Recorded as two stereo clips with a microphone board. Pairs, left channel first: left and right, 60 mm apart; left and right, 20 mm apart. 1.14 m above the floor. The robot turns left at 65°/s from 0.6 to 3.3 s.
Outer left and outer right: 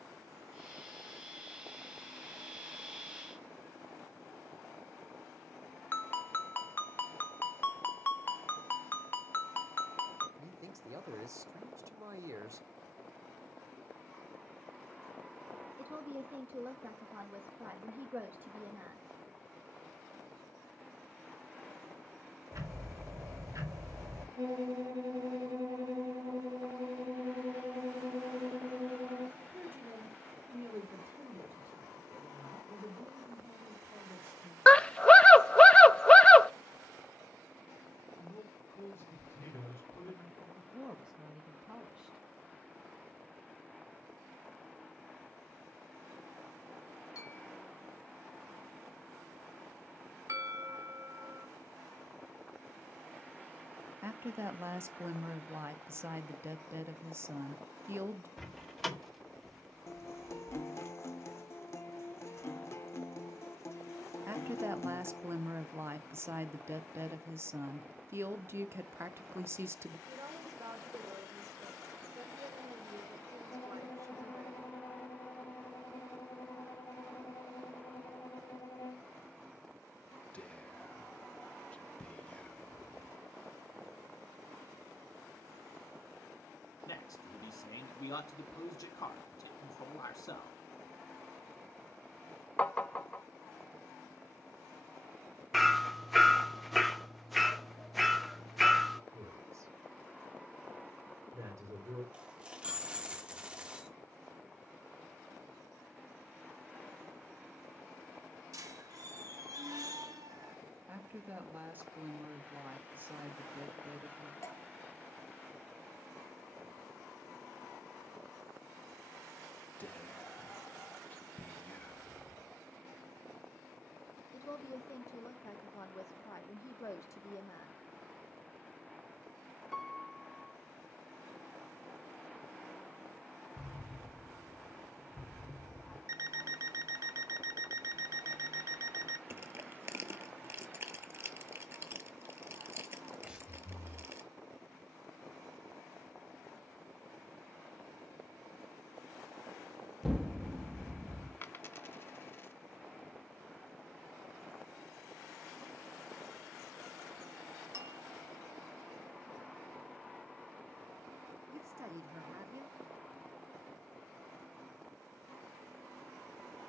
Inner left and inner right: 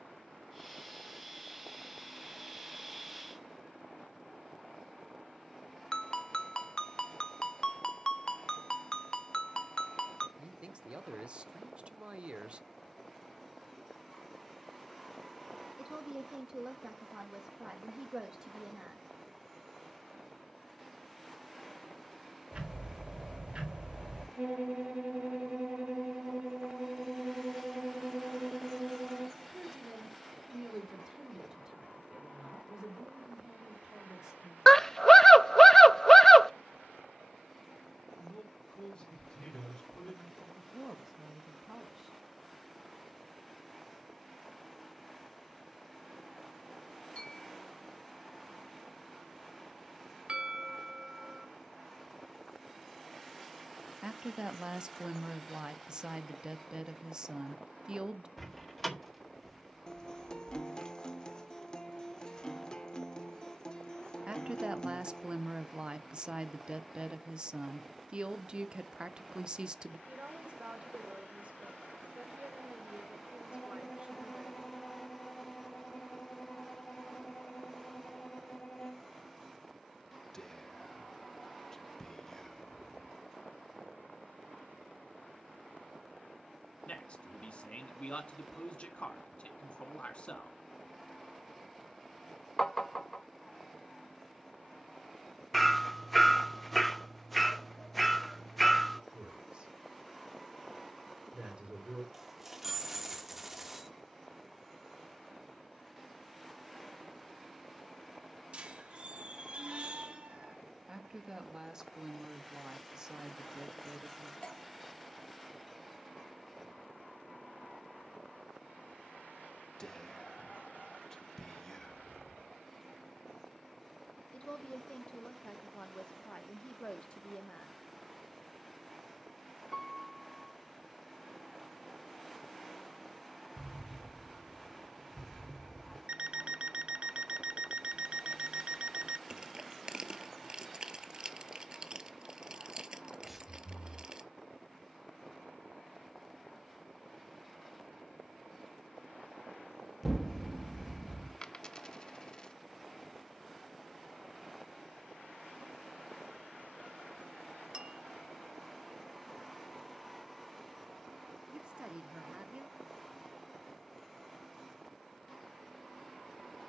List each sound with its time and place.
5.9 s a ringtone: 35° left (ahead or behind), 0.7 m
10.4 s a man speaking: 55° right (ahead or behind), 0.7 m
15.8 s a woman speaking: 35° right (ahead or behind), 1.8 m
22.5 s ticking: 65° right (ahead or behind), 5 m
24.4 s a violin: 80° right, 4.5 m
29.4 s a woman speaking: 45° right (ahead or behind), 3.5 m
34.7 s a scream: 20° left (ahead or behind), 0.6 m
38.2 s a man speaking: 45° left (ahead or behind), 4 m
40.6 s a woman speaking: 20° right (ahead or behind), 1.0 m
47.1 s a bell: 75° left (ahead or behind), 4 m
50.3 s a bell: 60° right (ahead or behind), 1.2 m
54.0 s a woman speaking: 45° right (ahead or behind), 0.7 m
58.4 s a door slam: centre (ahead or behind), 1.9 m
59.9 s a guitar: 45° left (ahead or behind), 0.7 m
64.3 s a woman speaking: 45° right (ahead or behind), 0.7 m
70.1 s a woman speaking: 75° right (ahead or behind), 1.7 m
73.5 s a violin: 80° left, 3.5 m
80.3 s whispering: 20° left (ahead or behind), 0.6 m
86.9 s a man speaking: 80° left, 1.9 m
92.6 s tapping: 25° left (ahead or behind), 0.7 m
95.5 s hammering: centre (ahead or behind), 0.7 m
99.1 s a man speaking: 55° right (ahead or behind), 5 m
102.1 s a dropped coin: 15° right (ahead or behind), 1.3 m
108.5 s a squeak: 70° right (ahead or behind), 1.2 m
110.9 s a woman speaking: 35° right (ahead or behind), 1.9 m
114.4 s dripping: 55° left (ahead or behind), 3.5 m
119.8 s whispering: 25° left (ahead or behind), 1.0 m
124.3 s a woman speaking: 55° left (ahead or behind), 1.1 m
129.7 s a piano: 5° left (ahead or behind), 0.6 m
133.6 s an explosion: 40° left (ahead or behind), 0.7 m
136.1 s an alarm clock: 55° right (ahead or behind), 0.5 m
139.3 s crushing: 40° right (ahead or behind), 0.7 m
143.2 s breathing: 15° right (ahead or behind), 1.4 m
150.0 s an explosion: 5° right (ahead or behind), 0.6 m
151.4 s a dropped coin: 40° left (ahead or behind), 0.5 m
157.7 s a bell: 40° right (ahead or behind), 0.6 m
161.5 s a woman speaking: 55° right (ahead or behind), 1.1 m